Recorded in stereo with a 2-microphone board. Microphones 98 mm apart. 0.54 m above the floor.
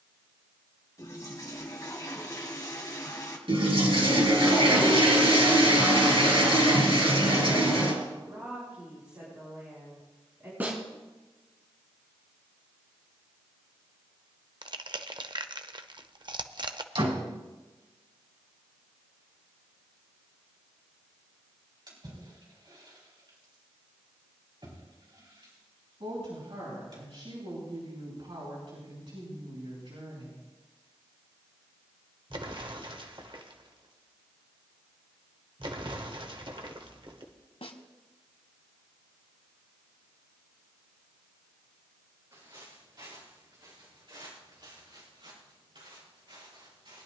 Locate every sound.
1.0 s a toilet flushing: 35° left (ahead or behind), 1.9 m
3.5 s a toilet flushing: 70° right (ahead or behind), 3 m
8.0 s a woman speaking: 25° right (ahead or behind), 5 m
10.6 s a snare drum: 15° right (ahead or behind), 2.5 m
14.6 s crushing: 50° right (ahead or behind), 0.6 m
16.9 s a door slam: 65° right (ahead or behind), 2.5 m
21.9 s a splash: 50° right (ahead or behind), 4.5 m
26.0 s a woman speaking: 75° right (ahead or behind), 4.5 m
32.3 s an explosion: 55° right (ahead or behind), 1.4 m
37.6 s a snare drum: 75° left (ahead or behind), 1.0 m
42.3 s footsteps: 40° right (ahead or behind), 3.5 m; by 47.0 s 55° right (ahead or behind), 6.5 m